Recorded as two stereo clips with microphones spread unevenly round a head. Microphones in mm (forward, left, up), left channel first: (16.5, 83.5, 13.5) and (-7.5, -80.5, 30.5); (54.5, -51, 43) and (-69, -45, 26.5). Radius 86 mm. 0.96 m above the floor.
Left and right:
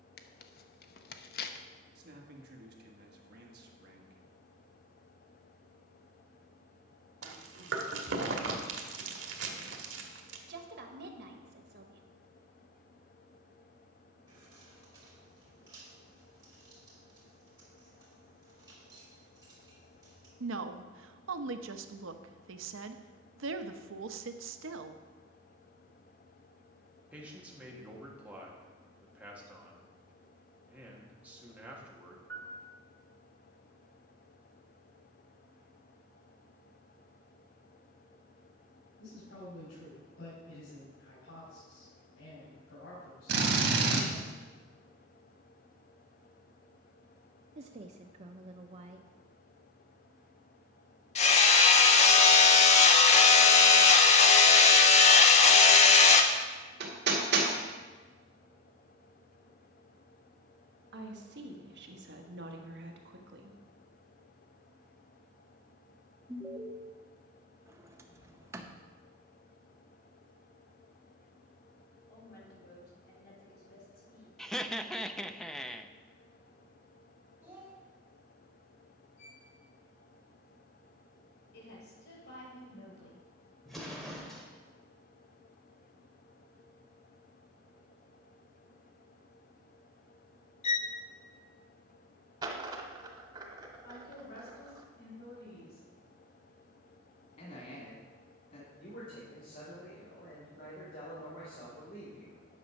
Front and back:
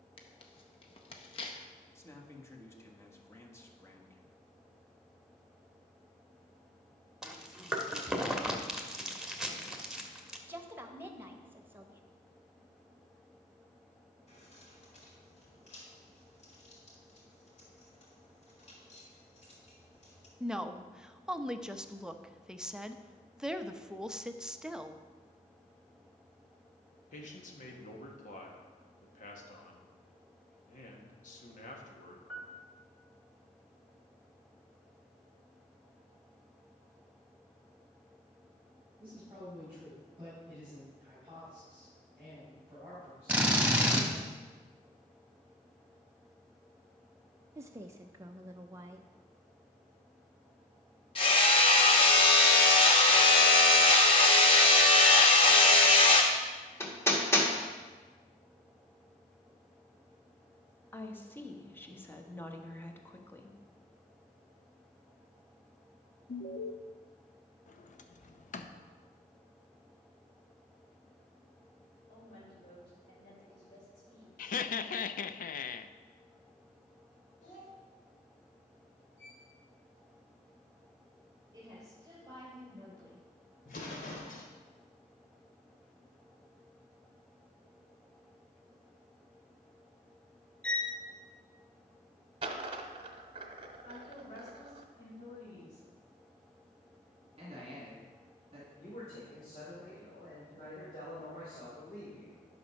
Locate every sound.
0.2 s tearing paper: 55° left, 0.7 m
1.9 s a man speaking: 75° right, 1.5 m
7.2 s chewing: 95° right, 1.3 m
10.5 s a woman speaking: 115° right, 1.3 m
14.3 s keys jangling: 30° right, 4 m
20.4 s a woman speaking: 100° right, 0.7 m
27.1 s a man speaking: 15° right, 1.7 m
32.3 s a piano: 85° right, 2.5 m
39.0 s a man speaking: 95° left, 5 m
43.3 s a drill: 110° right, 1.8 m
47.5 s a woman speaking: 135° right, 0.6 m
51.1 s hammering: 35° left, 0.7 m
56.8 s hammering: 70° right, 2 m
60.9 s a woman speaking: 80° right, 1.4 m
66.3 s an alarm: 20° right, 0.7 m
67.7 s a sliding door: 20° right, 0.7 m
72.1 s a woman speaking: 55° left, 5 m
74.4 s laughter: 5° right, 0.5 m
77.4 s a child speaking: 20° right, 2.5 m
79.2 s a violin: 100° left, 4 m
81.5 s a woman speaking: 105° left, 5 m
83.7 s an explosion: 10° right, 1.7 m
90.6 s a violin: 80° left, 0.6 m
92.4 s a dropped coin: 145° right, 1.0 m
93.8 s a woman speaking: 50° left, 5 m
97.4 s a man speaking: 120° left, 2.0 m
98.8 s a man speaking: 45° left, 3 m